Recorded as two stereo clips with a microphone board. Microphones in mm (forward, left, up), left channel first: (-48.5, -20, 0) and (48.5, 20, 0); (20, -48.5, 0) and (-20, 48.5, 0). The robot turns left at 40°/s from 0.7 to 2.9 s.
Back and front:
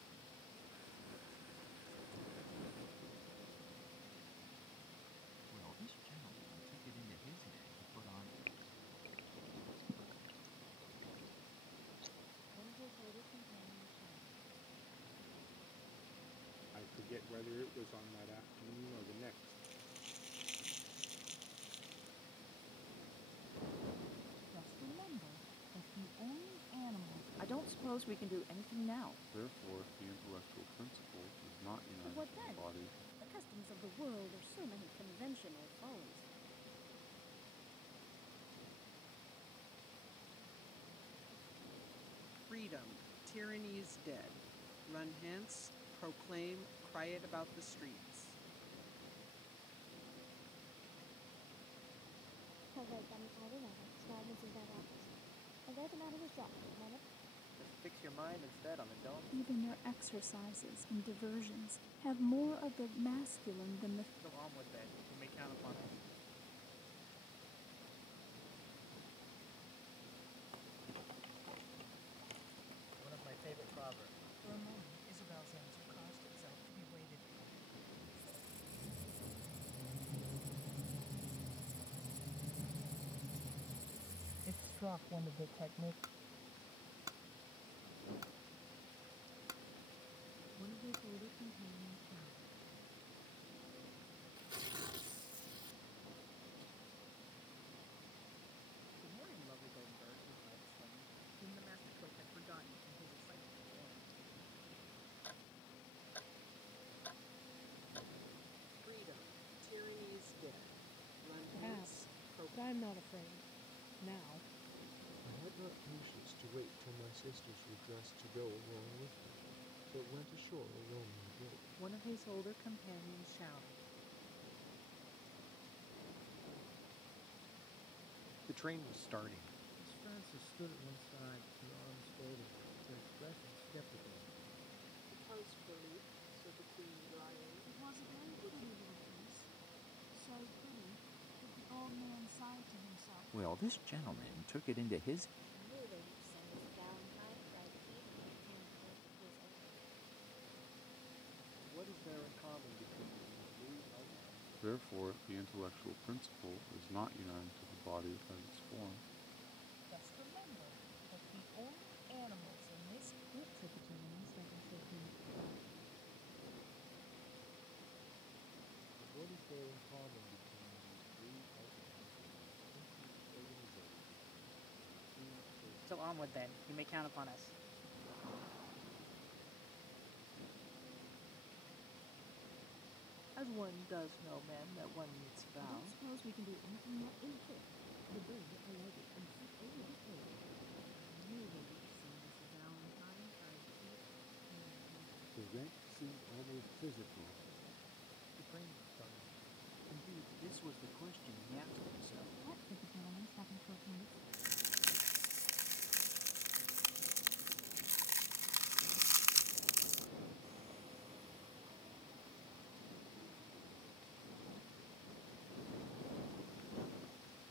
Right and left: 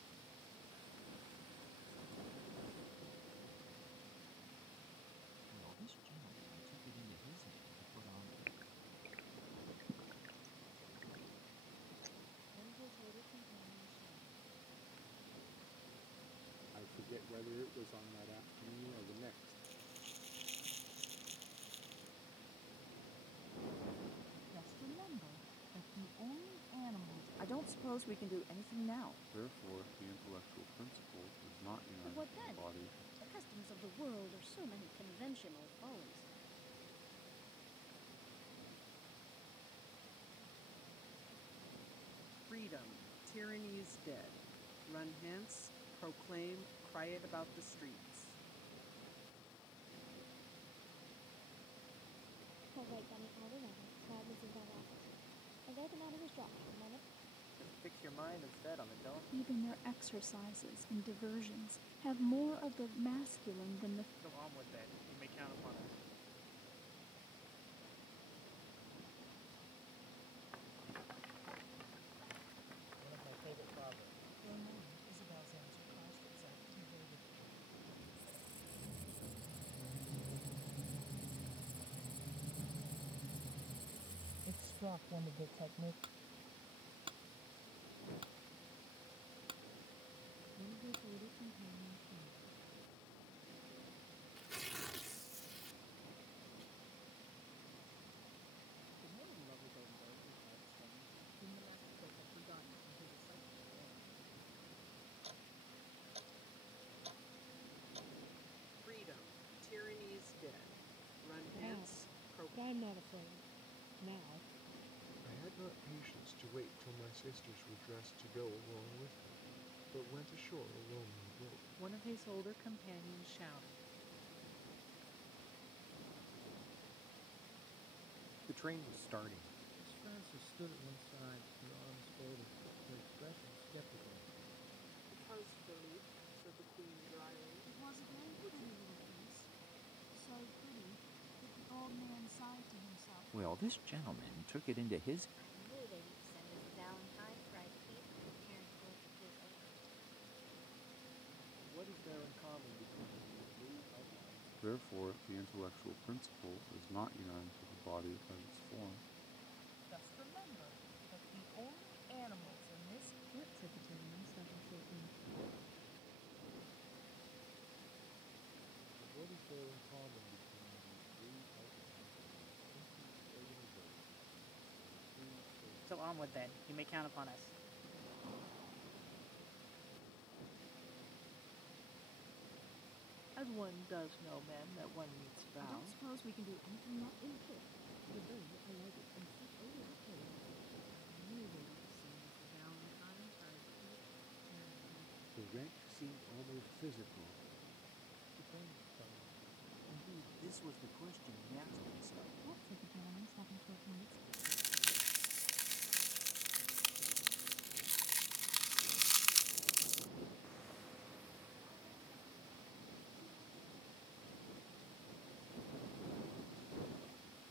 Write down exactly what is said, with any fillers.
Well, this Italian took it into his head to put on One of his later companions said, I forget whether it was on that afternoon or the next. Just remember that the only animals... I don't suppose we can do anything now. Therefore, the intellectual principle is not united what to then? the body. The customs of the world are so many conventional follies. Freedom, tyranny is dead. Run hence, proclaim, cry it about the streets. Alright, Bunny, all the letter. Slide this in that office. And go them out of the shop for a moment. Just fix your mind instead on the dome. Even their exercises and diversions have more of the masculine than the... Go on with that. You may count upon it. One of my favorite proverbs. For a moment, Isabel's answer caused itself to be waited for. It struck one of the techniques. One of his older companions said, Good morning, lovely golden bird, replied the king, whom the master cook had forgotten in his excitement of fame. Freedom, tyranny is dead. Run hence, proclaim. But I'm not afraid. Now. I had not patience to wait till my sisters were dressed to go along with me, but went ashore alone in the boat. One of his older companions shouted. The train was starting. Miss Frances stood at one side, her arms folded, her expression skeptical. Because, Philippe, said the Queen dryly. It was a very pretty little place. So pretty that the old man sighed to himself. Well, this gentleman took it into his... I knew they would send Miss Valentine for I keep the parenthood of his own. What is there in common between the blue outlines? Therefore, the intellectual principle is not united to the body as its form. Just remember that the only animals in this book Presbyterian seven thirteen. What is there in common between these three outlines and organizations? So onward then, you may count upon us. As one does know men that one meets about. I don't suppose we can do anything not in ship. The bird, I like it, and sit over the table. I knew they would see Mister Valentine tried to keep. The wrench seemed almost physical. The brain was starting. Indeed, this was the question he asked himself. What, said the gentleman, stopping for a few minutes.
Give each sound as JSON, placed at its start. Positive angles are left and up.
{"t": 5.5, "sound": "a man speaking", "azimuth_deg": 125}
{"t": 8.5, "sound": "a gasp", "azimuth_deg": 50}
{"t": 12.5, "sound": "a woman speaking", "azimuth_deg": 100}
{"t": 16.7, "sound": "a man speaking", "azimuth_deg": 130}
{"t": 19.6, "sound": "crumpling", "azimuth_deg": 105}
{"t": 24.5, "sound": "a woman speaking", "azimuth_deg": 60}
{"t": 27.4, "sound": "a woman speaking", "azimuth_deg": -100}
{"t": 29.3, "sound": "a man speaking", "azimuth_deg": -110}
{"t": 32.0, "sound": "a woman speaking", "azimuth_deg": 5}
{"t": 42.5, "sound": "a woman speaking", "azimuth_deg": -75}
{"t": 52.7, "sound": "a woman speaking", "azimuth_deg": 80}
{"t": 57.6, "sound": "a man speaking", "azimuth_deg": -25}
{"t": 59.3, "sound": "a woman speaking", "azimuth_deg": -135}
{"t": 64.2, "sound": "a man speaking", "azimuth_deg": 175}
{"t": 70.5, "sound": "a rattle", "azimuth_deg": 35}
{"t": 73.0, "sound": "a man speaking", "azimuth_deg": 100}
{"t": 74.4, "sound": "a woman speaking", "azimuth_deg": 105}
{"t": 78.0, "sound": "a squeak", "azimuth_deg": -35}
{"t": 84.5, "sound": "a woman speaking", "azimuth_deg": 95}
{"t": 86.0, "sound": "a clunk", "azimuth_deg": 80}
{"t": 90.6, "sound": "a woman speaking", "azimuth_deg": 110}
{"t": 94.3, "sound": "tearing paper", "azimuth_deg": 25}
{"t": 99.0, "sound": "a man speaking", "azimuth_deg": 90}
{"t": 105.2, "sound": "ticking", "azimuth_deg": 130}
{"t": 108.9, "sound": "a woman speaking", "azimuth_deg": 15}
{"t": 111.5, "sound": "a woman speaking", "azimuth_deg": 135}
{"t": 115.2, "sound": "a man speaking", "azimuth_deg": 10}
{"t": 121.8, "sound": "a woman speaking", "azimuth_deg": -150}
{"t": 128.5, "sound": "a man speaking", "azimuth_deg": 90}
{"t": 129.8, "sound": "a man speaking", "azimuth_deg": 155}
{"t": 135.1, "sound": "a woman speaking", "azimuth_deg": 55}
{"t": 137.7, "sound": "a woman speaking", "azimuth_deg": -20}
{"t": 143.3, "sound": "a man speaking", "azimuth_deg": 160}
{"t": 145.4, "sound": "a woman speaking", "azimuth_deg": 10}
{"t": 151.6, "sound": "a man speaking", "azimuth_deg": 85}
{"t": 154.6, "sound": "a man speaking", "azimuth_deg": -50}
{"t": 159.9, "sound": "a woman speaking", "azimuth_deg": 5}
{"t": 163.3, "sound": "a woman speaking", "azimuth_deg": 50}
{"t": 169.0, "sound": "a man speaking", "azimuth_deg": 155}
{"t": 175.9, "sound": "a man speaking", "azimuth_deg": 60}
{"t": 178.0, "sound": "a whoosh", "azimuth_deg": 85}
{"t": 183.4, "sound": "a woman speaking", "azimuth_deg": 50}
{"t": 185.6, "sound": "a woman speaking", "azimuth_deg": 25}
{"t": 187.2, "sound": "a woman speaking", "azimuth_deg": 65}
{"t": 190.9, "sound": "a woman speaking", "azimuth_deg": 60}
{"t": 195.4, "sound": "a man speaking", "azimuth_deg": -170}
{"t": 198.4, "sound": "a man speaking", "azimuth_deg": 130}
{"t": 200.4, "sound": "a man speaking", "azimuth_deg": 140}
{"t": 202.4, "sound": "a woman speaking", "azimuth_deg": 125}
{"t": 204.3, "sound": "a crack", "azimuth_deg": 20}
{"t": 210.4, "sound": "footsteps", "azimuth_deg": 10}